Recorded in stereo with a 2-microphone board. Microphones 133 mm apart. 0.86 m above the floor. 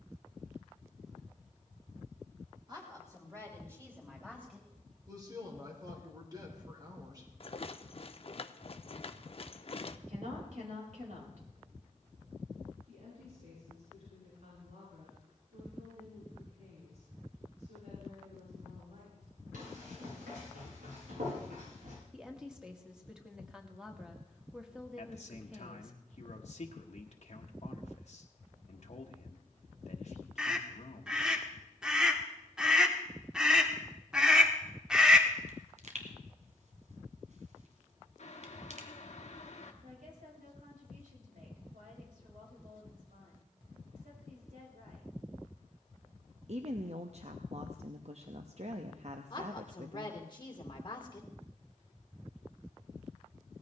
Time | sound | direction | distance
2.7 | a woman speaking | 35° right (ahead or behind) | 4.5 m
5.1 | a woman speaking | 30° right (ahead or behind) | 3 m
7.4 | a rattle | 45° left (ahead or behind) | 0.6 m
10.1 | a woman speaking | 65° right (ahead or behind) | 4.5 m
12.9 | a woman speaking | 55° right (ahead or behind) | 8.5 m
19.5 | running footsteps | 85° right | 10 m
22.1 | a woman speaking | 5° right (ahead or behind) | 1.6 m
25.0 | a man speaking | 55° left (ahead or behind) | 1.1 m
30.4 | a scream | 5° right (ahead or behind) | 1.6 m
35.5 | a pop | 60° right (ahead or behind) | 1.7 m
38.2 | boiling | 55° left (ahead or behind) | 1.2 m
39.8 | a woman speaking | 80° right | 5 m
46.5 | a woman speaking | 55° right (ahead or behind) | 0.7 m
49.3 | a woman speaking | 35° left (ahead or behind) | 2.5 m